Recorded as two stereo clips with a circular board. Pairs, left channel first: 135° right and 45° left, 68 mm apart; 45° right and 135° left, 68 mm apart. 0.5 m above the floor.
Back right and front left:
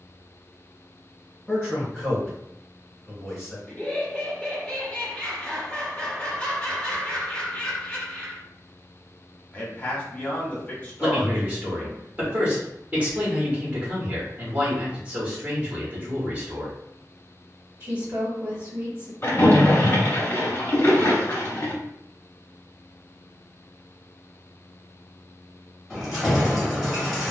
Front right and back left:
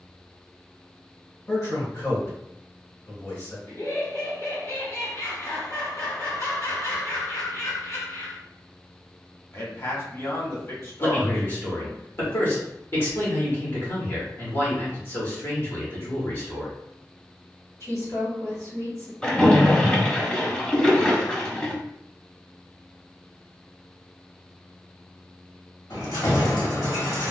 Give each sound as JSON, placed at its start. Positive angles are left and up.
{"t": 1.5, "sound": "a man speaking", "azimuth_deg": -55, "distance_m": 1.8}
{"t": 3.7, "sound": "laughter", "azimuth_deg": -65, "distance_m": 1.8}
{"t": 9.5, "sound": "a man speaking", "azimuth_deg": -75, "distance_m": 1.1}
{"t": 11.0, "sound": "a man speaking", "azimuth_deg": -15, "distance_m": 1.5}
{"t": 17.8, "sound": "a woman speaking", "azimuth_deg": -15, "distance_m": 1.9}
{"t": 19.2, "sound": "a splash", "azimuth_deg": -110, "distance_m": 0.8}
{"t": 25.9, "sound": "keys jangling", "azimuth_deg": -45, "distance_m": 1.7}